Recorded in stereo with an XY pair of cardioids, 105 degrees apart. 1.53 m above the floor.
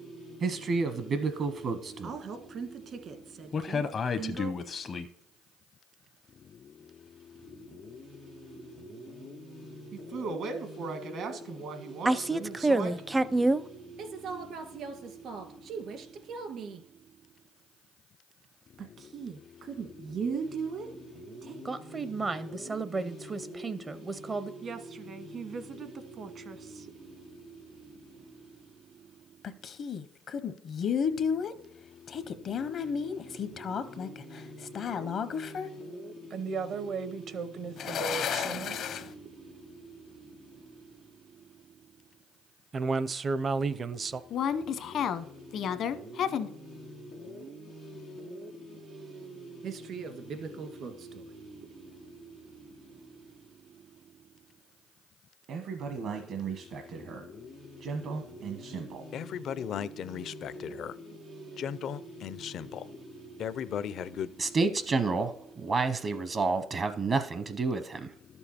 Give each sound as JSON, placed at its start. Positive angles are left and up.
{"t": 0.4, "sound": "a man speaking", "azimuth_deg": -55, "distance_m": 1.1}
{"t": 2.0, "sound": "a woman speaking", "azimuth_deg": -55, "distance_m": 1.3}
{"t": 3.5, "sound": "a man speaking", "azimuth_deg": 45, "distance_m": 0.6}
{"t": 9.9, "sound": "a man speaking", "azimuth_deg": -70, "distance_m": 1.7}
{"t": 12.1, "sound": "a woman speaking", "azimuth_deg": -15, "distance_m": 0.5}
{"t": 14.0, "sound": "a woman speaking", "azimuth_deg": -65, "distance_m": 2.0}
{"t": 18.8, "sound": "a woman speaking", "azimuth_deg": -60, "distance_m": 1.3}
{"t": 21.6, "sound": "a woman speaking", "azimuth_deg": -30, "distance_m": 0.6}
{"t": 24.6, "sound": "a woman speaking", "azimuth_deg": -45, "distance_m": 1.0}
{"t": 29.4, "sound": "a woman speaking", "azimuth_deg": 60, "distance_m": 0.7}
{"t": 36.3, "sound": "a woman speaking", "azimuth_deg": -65, "distance_m": 1.0}
{"t": 37.8, "sound": "a sliding door", "azimuth_deg": 65, "distance_m": 0.8}
{"t": 42.7, "sound": "a man speaking", "azimuth_deg": -35, "distance_m": 0.6}
{"t": 44.3, "sound": "a woman speaking", "azimuth_deg": 65, "distance_m": 0.9}
{"t": 49.6, "sound": "a man speaking", "azimuth_deg": -60, "distance_m": 1.6}
{"t": 55.5, "sound": "a man speaking", "azimuth_deg": -65, "distance_m": 1.4}
{"t": 59.1, "sound": "a man speaking", "azimuth_deg": 65, "distance_m": 0.5}
{"t": 64.4, "sound": "a man speaking", "azimuth_deg": -40, "distance_m": 0.8}